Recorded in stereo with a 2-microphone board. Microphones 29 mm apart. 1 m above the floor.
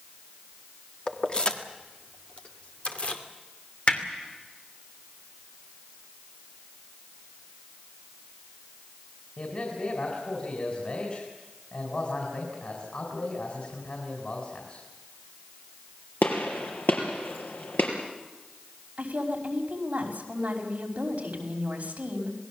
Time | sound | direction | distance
1.1 | keys jangling | 30° left (ahead or behind) | 1.5 m
3.9 | hammering | 40° left (ahead or behind) | 2.5 m
9.4 | a man speaking | 40° left (ahead or behind) | 4.5 m
16.2 | a gunshot | 80° left | 4.5 m
19.0 | a woman speaking | 50° right (ahead or behind) | 5 m